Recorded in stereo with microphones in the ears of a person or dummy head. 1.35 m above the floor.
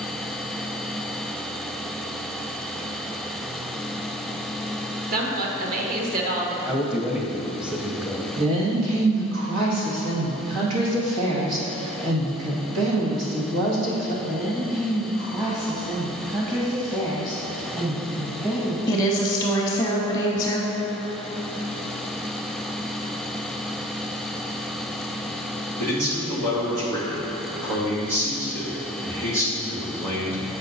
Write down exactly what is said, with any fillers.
Somewhat to make use of all the. I would do anything for Pacifica. Then came the crisis in the country's affairs, and Cabello was declared. Then came the crisis in the country's affairs, and Cabello. It is a storm, Sarah would answer. The instant the lever was raised, Carlene seized it and hastened to the plane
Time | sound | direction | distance
5.1 | a woman speaking | 50° right (ahead or behind) | 1.2 m
6.7 | a man speaking | 5° right (ahead or behind) | 0.8 m
8.4 | a woman speaking | 80° right | 1.8 m
14.2 | a woman speaking | 20° right (ahead or behind) | 1.3 m
18.9 | a woman speaking | 10° left (ahead or behind) | 0.7 m
25.8 | a man speaking | 75° right (ahead or behind) | 2.5 m